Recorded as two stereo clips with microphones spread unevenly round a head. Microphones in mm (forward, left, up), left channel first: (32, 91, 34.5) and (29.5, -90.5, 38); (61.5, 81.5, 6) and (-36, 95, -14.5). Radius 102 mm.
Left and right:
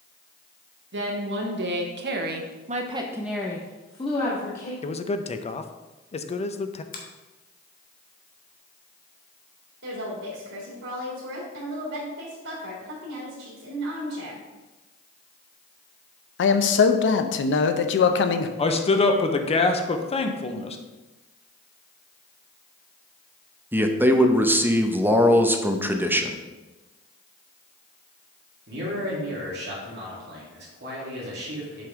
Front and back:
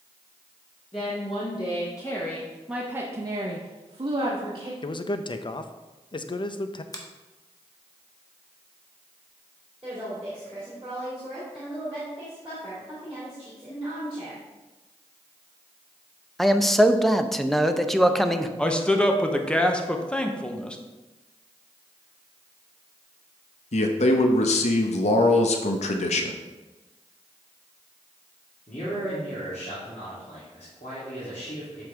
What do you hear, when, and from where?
0.9 s a woman speaking: 70° right, 1.8 m; by 4.7 s 140° left, 1.6 m
4.8 s a man speaking: 35° left, 0.6 m
6.9 s a finger snap: 45° left, 1.4 m
9.8 s a woman speaking: 105° right, 1.9 m
16.4 s a man speaking: 85° left, 0.7 m
18.6 s a man speaking: 85° left, 0.8 m
23.7 s a man speaking: 10° right, 0.7 m
28.7 s a man speaking: 60° right, 2.0 m